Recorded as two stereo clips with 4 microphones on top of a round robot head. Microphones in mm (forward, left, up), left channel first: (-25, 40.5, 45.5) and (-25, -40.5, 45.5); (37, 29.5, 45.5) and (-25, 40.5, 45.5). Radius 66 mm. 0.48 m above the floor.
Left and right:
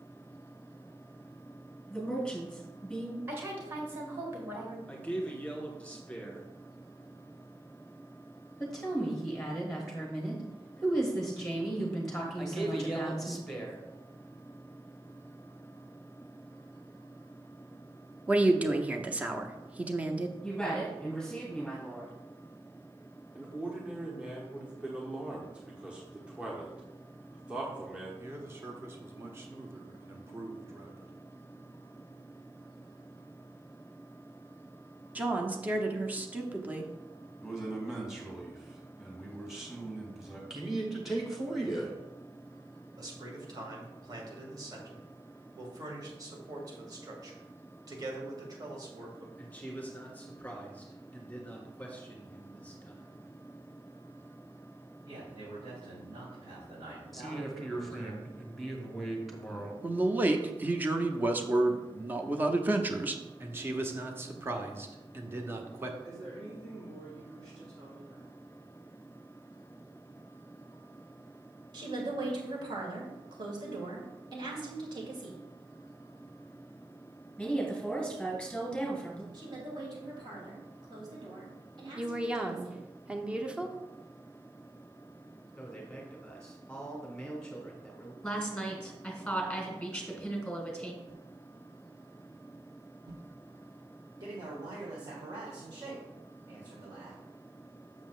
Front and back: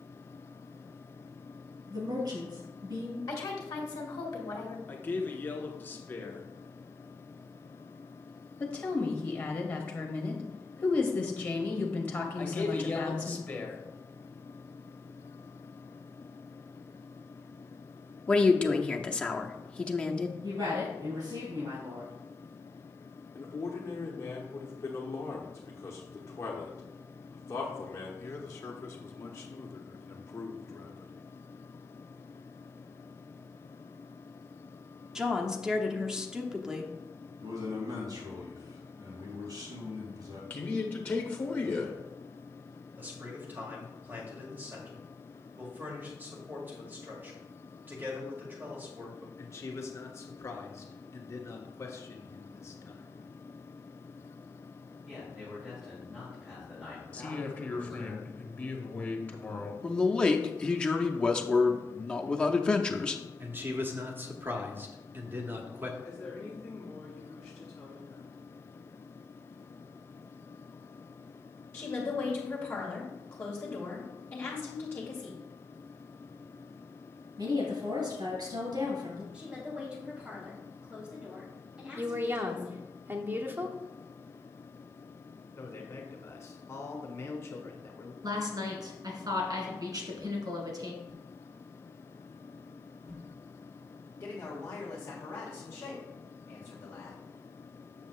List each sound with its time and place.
1.9 s a woman speaking: 175° left, 3.5 m
3.3 s a woman speaking: 30° right, 1.9 m
4.9 s a man speaking: 25° left, 1.7 m
8.6 s a woman speaking: 10° left, 1.3 m
12.4 s a man speaking: straight ahead, 1.5 m
18.3 s a woman speaking: 50° right, 0.7 m
20.4 s a woman speaking: 170° left, 3 m
23.4 s a man speaking: 20° right, 1.1 m
28.2 s a man speaking: 40° right, 1.3 m
35.1 s a woman speaking: 120° right, 1.0 m
37.4 s a man speaking: straight behind, 3.5 m
40.5 s a man speaking: 5° right, 1.2 m
43.0 s a man speaking: 125° right, 2 m
49.4 s a man speaking: 20° left, 1.5 m
55.0 s a man speaking: 100° right, 3 m
57.1 s a man speaking: 5° left, 1.3 m
59.8 s a man speaking: 60° right, 0.7 m
63.4 s a man speaking: 140° right, 1.1 m
66.0 s a woman speaking: 75° right, 3 m
71.7 s a woman speaking: 65° right, 2 m
77.4 s a woman speaking: 170° left, 3 m
79.3 s a woman speaking: 110° right, 3.5 m
82.0 s a woman speaking: 160° right, 1.0 m
85.6 s a man speaking: 10° left, 1.9 m
88.2 s a woman speaking: 170° left, 2 m
91.0 s a whoosh: 95° right, 3 m
94.2 s a man speaking: 60° right, 1.5 m